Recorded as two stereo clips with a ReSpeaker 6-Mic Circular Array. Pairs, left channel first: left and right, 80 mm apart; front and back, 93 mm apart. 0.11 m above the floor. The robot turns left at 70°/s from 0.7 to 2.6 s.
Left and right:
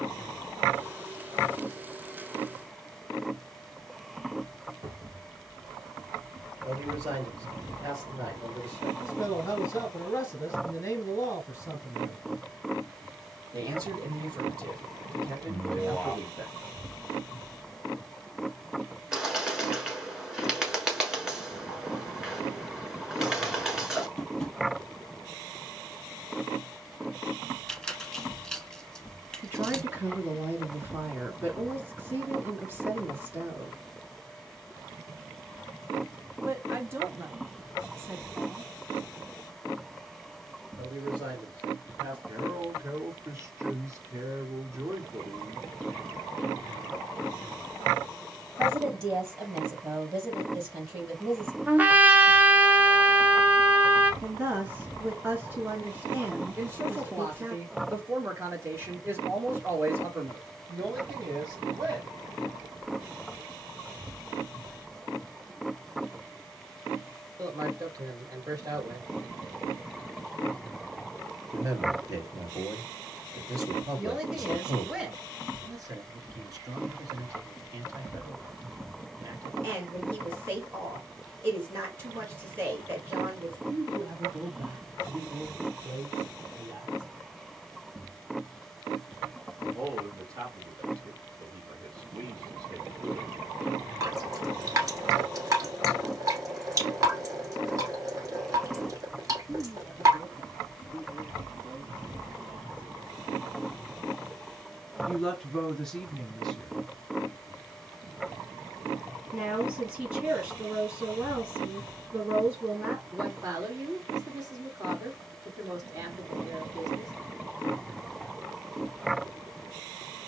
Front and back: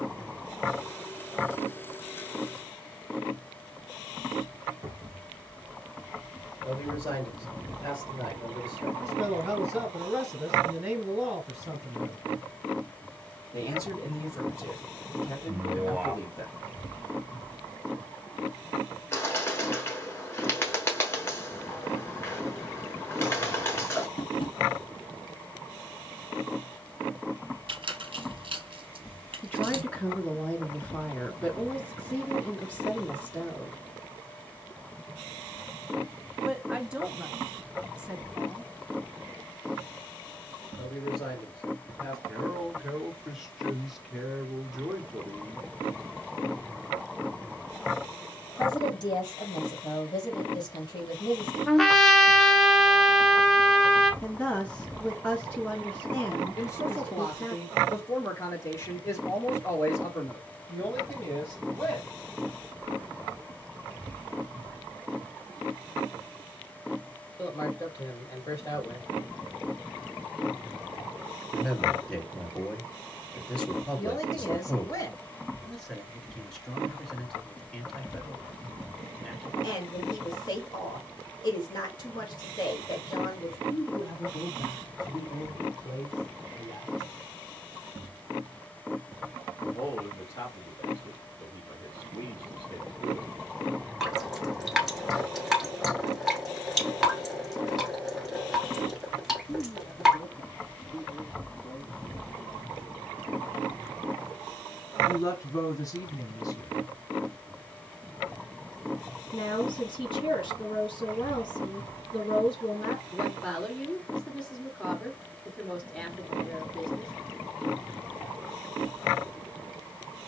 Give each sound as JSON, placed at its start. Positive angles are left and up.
{"t": 4.8, "sound": "a cupboard door", "azimuth_deg": -130, "distance_m": 1.2}
{"t": 6.7, "sound": "a man speaking", "azimuth_deg": -55, "distance_m": 2.5}
{"t": 9.0, "sound": "a man speaking", "azimuth_deg": 110, "distance_m": 1.2}
{"t": 13.5, "sound": "a man speaking", "azimuth_deg": -55, "distance_m": 3.0}
{"t": 15.5, "sound": "a man speaking", "azimuth_deg": 145, "distance_m": 1.1}
{"t": 19.1, "sound": "a bird", "azimuth_deg": -15, "distance_m": 1.3}
{"t": 24.2, "sound": "tapping", "azimuth_deg": 10, "distance_m": 1.0}
{"t": 27.7, "sound": "a squeak", "azimuth_deg": 175, "distance_m": 0.7}
{"t": 29.4, "sound": "a woman speaking", "azimuth_deg": -60, "distance_m": 1.5}
{"t": 36.4, "sound": "a woman speaking", "azimuth_deg": -110, "distance_m": 1.2}
{"t": 40.8, "sound": "a man speaking", "azimuth_deg": -45, "distance_m": 2.5}
{"t": 42.3, "sound": "a man speaking", "azimuth_deg": -95, "distance_m": 1.6}
{"t": 48.6, "sound": "a woman speaking", "azimuth_deg": -35, "distance_m": 3.0}
{"t": 51.7, "sound": "a trumpet", "azimuth_deg": -85, "distance_m": 0.8}
{"t": 54.2, "sound": "a woman speaking", "azimuth_deg": -65, "distance_m": 1.4}
{"t": 56.6, "sound": "a man speaking", "azimuth_deg": -45, "distance_m": 1.7}
{"t": 60.7, "sound": "a woman speaking", "azimuth_deg": -55, "distance_m": 2.5}
{"t": 67.4, "sound": "a man speaking", "azimuth_deg": -50, "distance_m": 3.0}
{"t": 71.5, "sound": "a man speaking", "azimuth_deg": -75, "distance_m": 2.0}
{"t": 74.0, "sound": "a woman speaking", "azimuth_deg": -15, "distance_m": 1.3}
{"t": 75.6, "sound": "a man speaking", "azimuth_deg": -85, "distance_m": 1.8}
{"t": 79.6, "sound": "a woman speaking", "azimuth_deg": -35, "distance_m": 2.5}
{"t": 83.7, "sound": "a man speaking", "azimuth_deg": -40, "distance_m": 2.5}
{"t": 89.6, "sound": "a man speaking", "azimuth_deg": -50, "distance_m": 4.0}
{"t": 94.0, "sound": "dripping", "azimuth_deg": -95, "distance_m": 1.3}
{"t": 99.5, "sound": "a man speaking", "azimuth_deg": -20, "distance_m": 4.0}
{"t": 105.0, "sound": "a woman speaking", "azimuth_deg": 10, "distance_m": 1.4}
{"t": 109.3, "sound": "a woman speaking", "azimuth_deg": -20, "distance_m": 2.5}
{"t": 113.1, "sound": "a woman speaking", "azimuth_deg": -70, "distance_m": 2.0}